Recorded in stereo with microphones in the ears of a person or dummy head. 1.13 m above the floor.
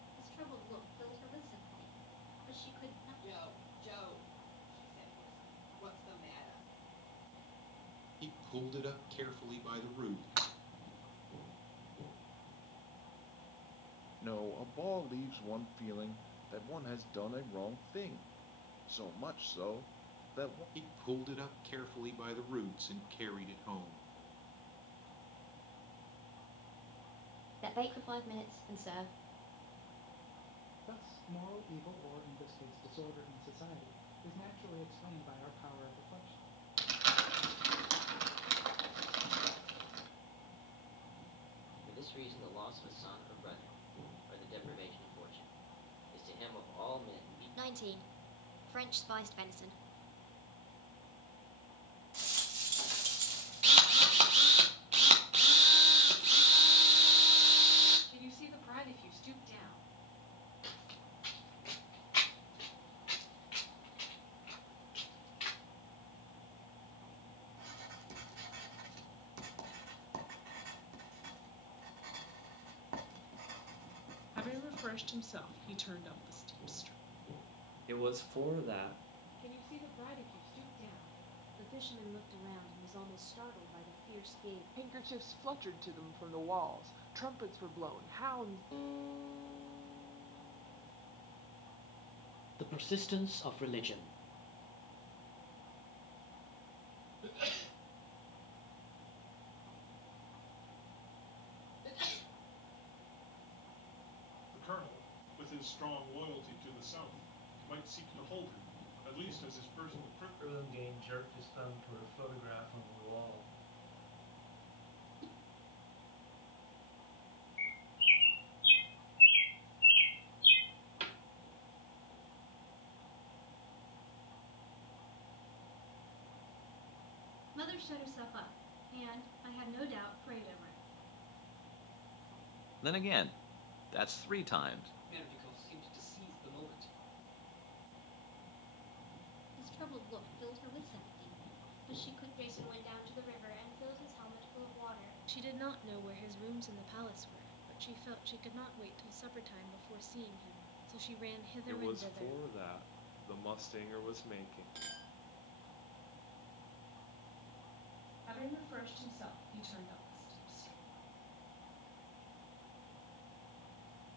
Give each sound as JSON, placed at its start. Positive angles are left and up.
{"t": 0.1, "sound": "a woman speaking", "side_deg": 60, "distance_m": 3.5}
{"t": 3.2, "sound": "a man speaking", "side_deg": 35, "distance_m": 4.0}
{"t": 8.2, "sound": "a man speaking", "side_deg": -30, "distance_m": 1.0}
{"t": 10.4, "sound": "breaking glass", "side_deg": -75, "distance_m": 2.5}
{"t": 14.2, "sound": "a man speaking", "side_deg": 15, "distance_m": 0.6}
{"t": 20.8, "sound": "a man speaking", "side_deg": -5, "distance_m": 0.6}
{"t": 27.6, "sound": "a woman speaking", "side_deg": -10, "distance_m": 1.0}
{"t": 30.9, "sound": "a man speaking", "side_deg": 40, "distance_m": 0.9}
{"t": 36.8, "sound": "crumpling", "side_deg": -60, "distance_m": 1.7}
{"t": 41.9, "sound": "a man speaking", "side_deg": 30, "distance_m": 4.0}
{"t": 47.6, "sound": "a woman speaking", "side_deg": -75, "distance_m": 0.6}
{"t": 52.1, "sound": "a rattle", "side_deg": -55, "distance_m": 2.0}
{"t": 53.6, "sound": "a drill", "side_deg": -35, "distance_m": 0.8}
{"t": 58.1, "sound": "a woman speaking", "side_deg": 70, "distance_m": 4.0}
{"t": 60.6, "sound": "footsteps", "side_deg": 20, "distance_m": 3.0}
{"t": 67.5, "sound": "writing", "side_deg": -50, "distance_m": 1.0}
{"t": 74.3, "sound": "a woman speaking", "side_deg": 0, "distance_m": 1.0}
{"t": 77.9, "sound": "a man speaking", "side_deg": -55, "distance_m": 1.0}
{"t": 79.4, "sound": "a woman speaking", "side_deg": 30, "distance_m": 0.8}
{"t": 81.6, "sound": "a woman speaking", "side_deg": -25, "distance_m": 0.7}
{"t": 84.8, "sound": "a woman speaking", "side_deg": -20, "distance_m": 0.5}
{"t": 88.7, "sound": "a guitar", "side_deg": 25, "distance_m": 1.3}
{"t": 92.6, "sound": "a man speaking", "side_deg": 35, "distance_m": 0.9}
{"t": 97.2, "sound": "a sneeze", "side_deg": -85, "distance_m": 3.0}
{"t": 101.8, "sound": "a sneeze", "side_deg": 85, "distance_m": 4.0}
{"t": 104.5, "sound": "a man speaking", "side_deg": 45, "distance_m": 2.0}
{"t": 110.4, "sound": "a man speaking", "side_deg": -70, "distance_m": 3.5}
{"t": 115.2, "sound": "a whoosh", "side_deg": -45, "distance_m": 0.9}
{"t": 117.6, "sound": "a bird", "side_deg": 15, "distance_m": 0.9}
{"t": 121.0, "sound": "a cupboard door", "side_deg": -30, "distance_m": 2.5}
{"t": 127.5, "sound": "a woman speaking", "side_deg": -75, "distance_m": 1.9}
{"t": 132.8, "sound": "a man speaking", "side_deg": 50, "distance_m": 0.5}
{"t": 135.1, "sound": "a man speaking", "side_deg": 50, "distance_m": 5.5}
{"t": 139.6, "sound": "a woman speaking", "side_deg": 25, "distance_m": 1.4}
{"t": 142.4, "sound": "a woman speaking", "side_deg": 75, "distance_m": 1.2}
{"t": 145.3, "sound": "a woman speaking", "side_deg": -50, "distance_m": 0.7}
{"t": 151.7, "sound": "a man speaking", "side_deg": 65, "distance_m": 0.8}
{"t": 154.8, "sound": "a clink", "side_deg": -55, "distance_m": 1.4}
{"t": 158.3, "sound": "a woman speaking", "side_deg": -10, "distance_m": 2.5}